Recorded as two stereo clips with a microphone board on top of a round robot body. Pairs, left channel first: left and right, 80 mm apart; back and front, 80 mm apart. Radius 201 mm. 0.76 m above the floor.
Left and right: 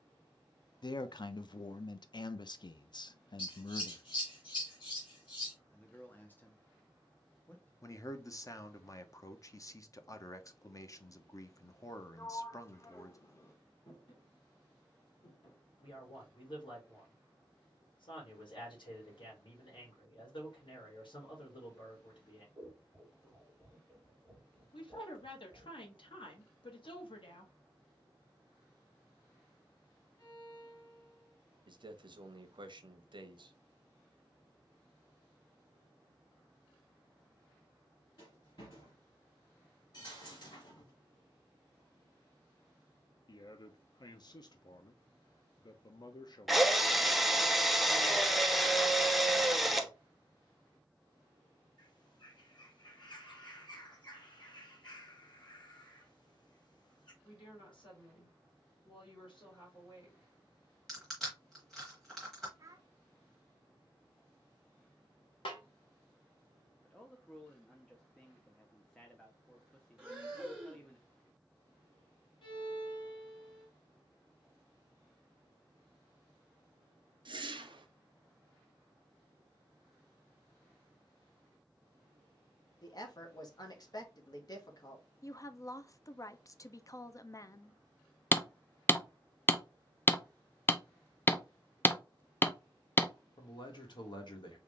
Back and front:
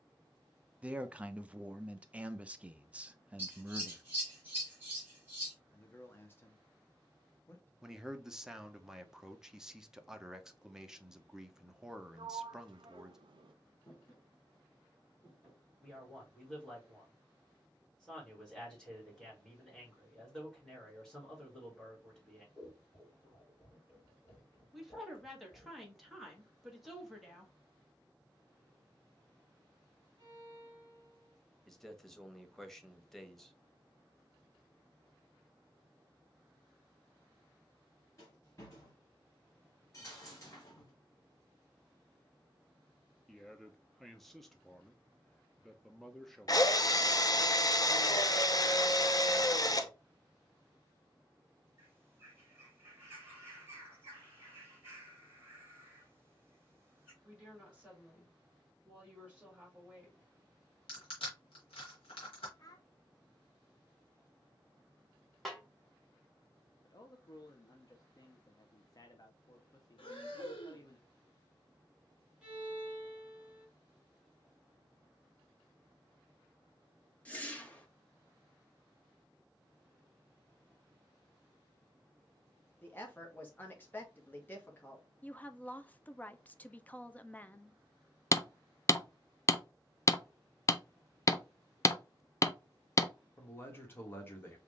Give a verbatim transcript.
They are kind of war meant ambuscades and murder. And the girl asked him, what? When he heard the sound of my approach, he ceased to utter exclamations of grief and horror and sprung towards me. We are one. We live like one. Sonia was agitated again, even angry, as though a canary or some other little bird were to be angry. We've had a rather trying time, but it's over now. His death is only a question of days. He added, I insist upon it, that the mother shall... We dare not suddenly, while you are still half awake. But all the cruel and unjust things that have been said about poor Pussy, I will tell you in... The effort was unexpectedly difficult. You have lost the right to be called a man. From ledger to ledger they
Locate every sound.
0.8 s a man speaking: 70° left, 0.5 m
3.4 s scissors: 65° left, 0.8 m
5.7 s a man speaking: 140° left, 1.1 m
7.8 s a man speaking: 80° left, 0.8 m
12.2 s a sliding door: 30° left, 0.5 m
13.9 s footsteps: 120° left, 1.3 m; by 15.6 s 85° left, 2 m
15.8 s a man speaking: 95° left, 2.0 m
22.6 s scissors: 170° left, 1.6 m
24.7 s a woman speaking: 85° left, 1.3 m
30.2 s a violin: 45° left, 1.7 m
31.7 s a man speaking: 95° right, 0.9 m
38.2 s a rattle: 125° left, 0.7 m
39.9 s a dropped coin: 125° left, 0.6 m
43.3 s a man speaking: 95° left, 0.7 m
46.5 s a drill: straight behind, 0.8 m
51.8 s a bird: 60° left, 2 m
57.2 s a woman speaking: 75° left, 2 m
60.9 s crushing: 175° left, 1.0 m
62.6 s a child speaking: 140° right, 0.9 m
65.5 s a snare drum: 90° left, 1.0 m
66.8 s a man speaking: 165° left, 0.9 m
70.0 s breathing: 170° right, 1.5 m
72.4 s a violin: 75° left, 1.8 m
77.2 s a whoosh: 110° right, 1.0 m
82.8 s a woman speaking: 115° left, 1.1 m
85.2 s a woman speaking: 115° left, 0.6 m
88.3 s hammering: 145° left, 0.6 m
93.4 s a man speaking: 115° left, 1.4 m